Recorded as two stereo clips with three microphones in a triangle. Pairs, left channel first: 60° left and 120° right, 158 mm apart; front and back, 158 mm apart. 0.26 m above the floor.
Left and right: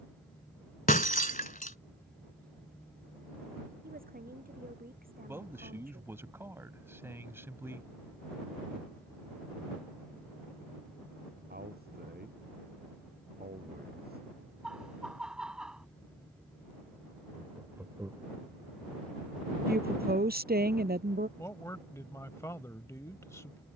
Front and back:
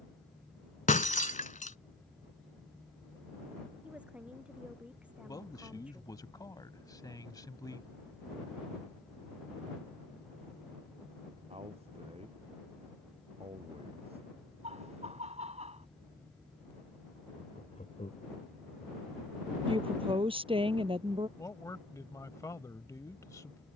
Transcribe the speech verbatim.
He was clinging to the oblique stem Above the shoes tree. was a card saying simply, I'll stay. Always. Do you propose staying in Edinburgh? What work did my father do to support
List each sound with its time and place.
0.9 s breaking glass: 35° left
3.8 s a woman speaking: 95° right
5.2 s a man speaking: 50° right
11.5 s a man speaking: 130° right
14.6 s laughter: 155° left
17.4 s laughter: 45° right
19.7 s a woman speaking: 125° right
21.4 s a man speaking: 25° left